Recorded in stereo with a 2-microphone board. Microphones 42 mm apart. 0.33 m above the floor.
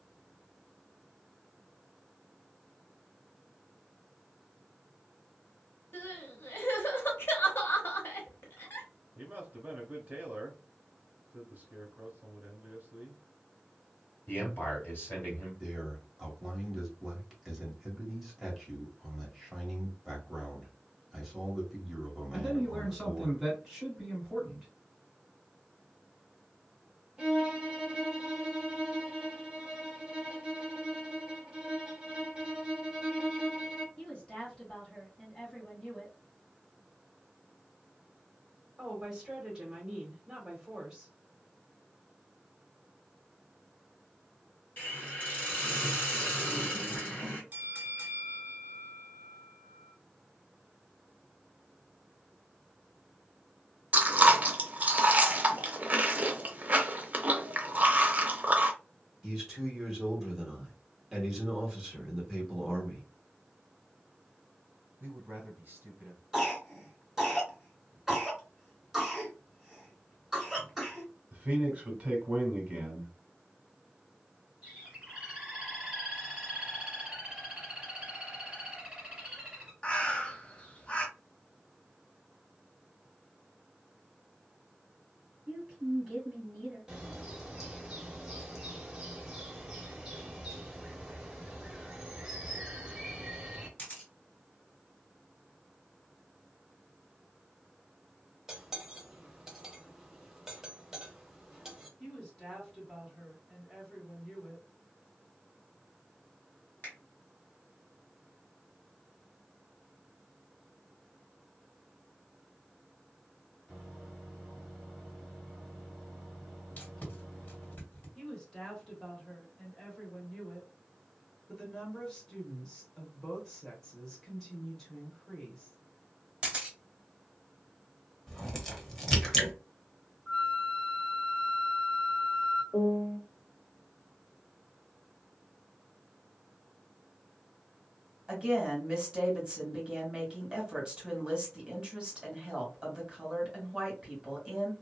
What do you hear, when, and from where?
5.9 s crying: 60° left (ahead or behind), 0.8 m
9.2 s a man speaking: 30° right (ahead or behind), 1.4 m
14.3 s a man speaking: 50° left (ahead or behind), 1.6 m
15.6 s a man speaking: 5° right (ahead or behind), 1.4 m
22.3 s a man speaking: 10° right (ahead or behind), 1.9 m
27.2 s a violin: 25° right (ahead or behind), 0.8 m
34.0 s a woman speaking: 20° left (ahead or behind), 1.8 m
38.8 s a woman speaking: 15° right (ahead or behind), 1.5 m
44.8 s a hiss: 35° left (ahead or behind), 1.7 m
47.5 s a bell: 45° right (ahead or behind), 1.1 m
53.9 s chewing: 40° right (ahead or behind), 0.6 m
59.2 s a man speaking: 5° right (ahead or behind), 1.3 m
65.0 s a man speaking: 40° right (ahead or behind), 1.5 m
66.3 s a cough: 5° right (ahead or behind), 1.3 m
71.3 s a man speaking: 30° right (ahead or behind), 1.5 m
74.6 s a bird: 20° right (ahead or behind), 1.4 m
79.8 s a bird: 25° left (ahead or behind), 0.6 m
85.5 s a woman speaking: 10° right (ahead or behind), 1.9 m
86.9 s a bird: 15° right (ahead or behind), 0.9 m
93.8 s a camera shutter: 35° left (ahead or behind), 1.8 m
98.5 s cutlery clinking: 15° right (ahead or behind), 0.8 m
102.0 s a woman speaking: 5° left (ahead or behind), 2 m
106.8 s a finger snap: 45° left (ahead or behind), 1.8 m
113.7 s a microwave: centre (ahead or behind), 1.4 m
116.8 s tape being pulled: 40° left (ahead or behind), 1.9 m
118.2 s a woman speaking: 15° left (ahead or behind), 1.0 m
121.5 s a woman speaking: 5° left (ahead or behind), 0.9 m
126.4 s a camera shutter: 25° right (ahead or behind), 1.6 m
128.3 s a crack: 5° left (ahead or behind), 0.8 m
130.3 s a flute: 15° left (ahead or behind), 1.3 m
132.7 s a piano: 30° left (ahead or behind), 0.6 m
138.3 s a woman speaking: 25° right (ahead or behind), 1.4 m